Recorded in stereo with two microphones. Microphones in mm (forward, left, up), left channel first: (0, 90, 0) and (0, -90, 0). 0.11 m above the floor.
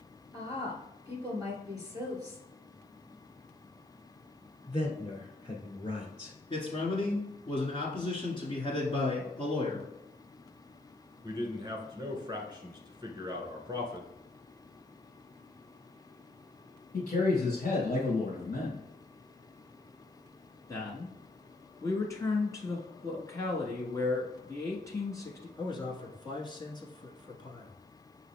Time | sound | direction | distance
0.3 | a woman speaking | 20° right (ahead or behind) | 2 m
4.7 | a man speaking | 25° left (ahead or behind) | 1.3 m
6.5 | a man speaking | 30° left (ahead or behind) | 1.6 m
11.2 | a man speaking | 25° right (ahead or behind) | 1.1 m
16.9 | a man speaking | 45° left (ahead or behind) | 1.9 m
20.7 | a man speaking | 20° left (ahead or behind) | 1.1 m
25.6 | a man speaking | 25° left (ahead or behind) | 1.1 m